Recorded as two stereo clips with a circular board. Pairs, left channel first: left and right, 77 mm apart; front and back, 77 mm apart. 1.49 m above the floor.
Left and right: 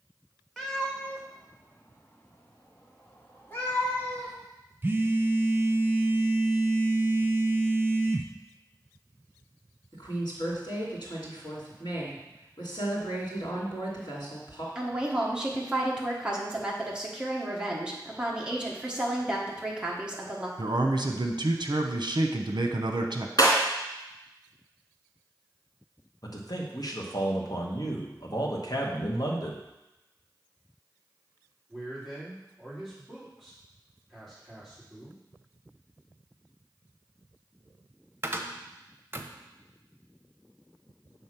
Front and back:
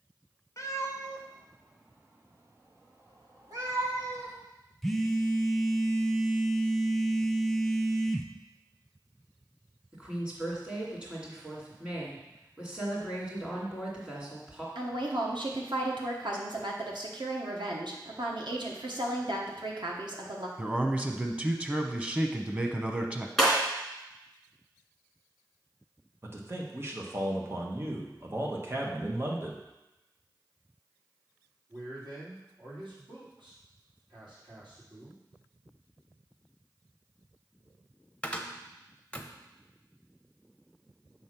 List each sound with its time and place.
0.6 s a cat meowing: 5° left, 0.9 m; by 4.3 s 150° left, 2 m
4.8 s a phone buzzing: 85° right, 0.5 m
9.9 s a woman speaking: 105° left, 2.5 m
14.8 s a woman speaking: 170° right, 1.3 m
20.6 s a man speaking: 105° right, 0.9 m
23.4 s breaking glass: 90° left, 2 m
26.2 s a man speaking: 125° left, 1.0 m
31.7 s a man speaking: straight behind, 3.5 m
38.2 s a cupboard door: 60° right, 0.7 m